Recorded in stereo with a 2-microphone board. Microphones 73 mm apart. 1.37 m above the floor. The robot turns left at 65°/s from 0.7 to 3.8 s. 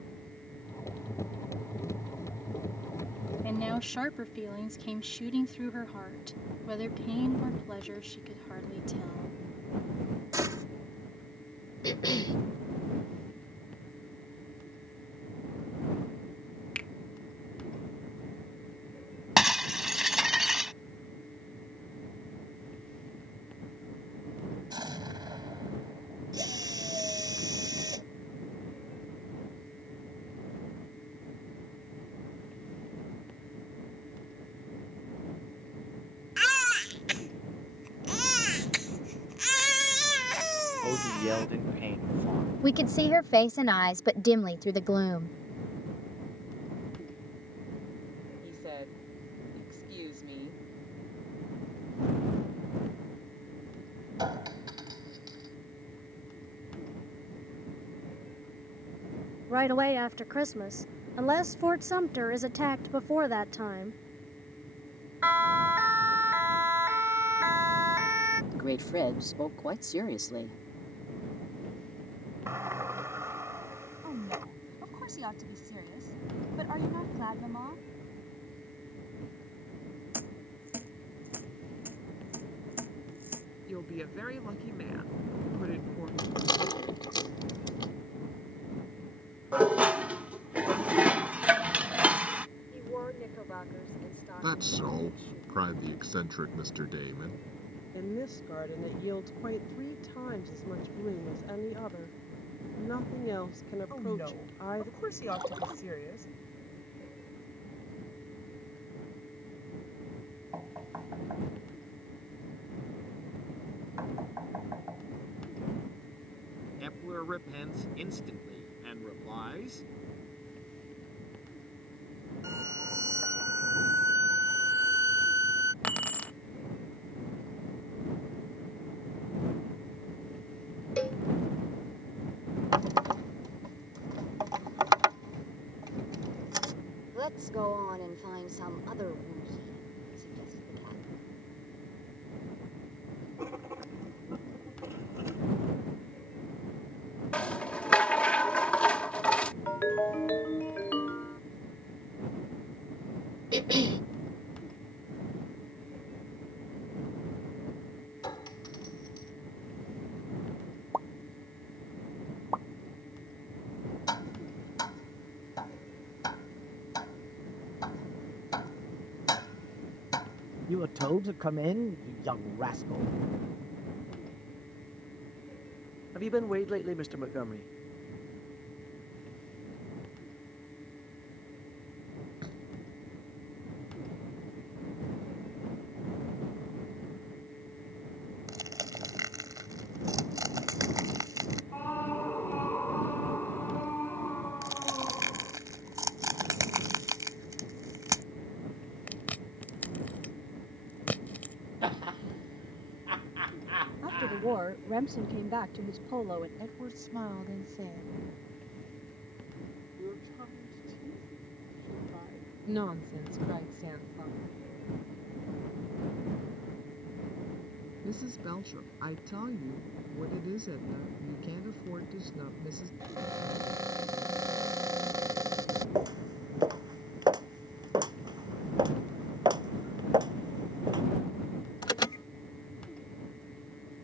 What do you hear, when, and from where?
3.4 s a woman speaking: 30° left (ahead or behind); by 9.3 s 5° left (ahead or behind)
10.3 s a gunshot: 50° right (ahead or behind)
11.8 s a cough: 60° left (ahead or behind)
16.8 s a finger snap: 15° left (ahead or behind)
19.4 s breaking glass: 5° right (ahead or behind)
24.7 s an explosion: 65° right (ahead or behind)
26.3 s a drill: 55° right (ahead or behind)
36.4 s a baby crying: 5° right (ahead or behind)
40.8 s a man speaking: 25° right (ahead or behind)
42.6 s a woman speaking: 50° left (ahead or behind)
48.4 s a woman speaking: 75° right (ahead or behind)
54.2 s a clink: 65° right (ahead or behind)
59.5 s a woman speaking: 40° right (ahead or behind)
65.2 s a siren: 25° right (ahead or behind); by 68.4 s 40° right (ahead or behind)
68.5 s a woman speaking: 55° left (ahead or behind)
72.5 s a sliding door: 35° right (ahead or behind)
74.0 s a woman speaking: 60° right (ahead or behind)
80.1 s a dropped coin: 25° right (ahead or behind)
83.7 s a woman speaking: 10° left (ahead or behind)
86.2 s a rattle: 70° left (ahead or behind)
89.5 s dishes clattering: 20° right (ahead or behind)
92.7 s a woman speaking: 20° left (ahead or behind)
94.4 s a man speaking: 75° right (ahead or behind)
97.9 s a woman speaking: 55° left (ahead or behind)
103.9 s a woman speaking: 35° left (ahead or behind)
105.3 s a splash: 65° right (ahead or behind)
110.5 s knocking: 40° right (ahead or behind)
116.8 s a man speaking: centre (ahead or behind)
122.4 s a violin: 40° right (ahead or behind)
125.8 s keys jangling: 20° left (ahead or behind)
131.0 s a cowbell: 15° left (ahead or behind)
132.7 s a running tap: 60° right (ahead or behind)
137.1 s a woman speaking: 70° right (ahead or behind)
143.4 s writing: 40° right (ahead or behind)
147.3 s a rattle: 15° left (ahead or behind)
149.7 s a ringtone: 25° left (ahead or behind)
153.5 s a cough: 85° right
158.2 s a clink: 70° left (ahead or behind)
160.9 s a pop: 30° right (ahead or behind)
164.1 s tapping: 60° left (ahead or behind)
170.7 s a man speaking: 60° right (ahead or behind)
176.2 s a man speaking: 5° left (ahead or behind)
182.4 s knocking: 90° right
188.5 s crushing: 50° right (ahead or behind)
191.7 s a scream: 25° left (ahead or behind)
194.6 s crushing: 50° right (ahead or behind)
199.1 s chewing: 20° left (ahead or behind)
201.8 s laughter: 85° right
204.0 s a woman speaking: 80° right
206.6 s a woman speaking: 50° right (ahead or behind)
210.0 s a woman speaking: 70° right (ahead or behind)
212.7 s a woman speaking: 75° right (ahead or behind)
218.0 s a woman speaking: 90° right
223.0 s a cupboard door: 50° right (ahead or behind)
225.9 s footsteps: 65° right (ahead or behind)
231.8 s an alarm: 70° left (ahead or behind)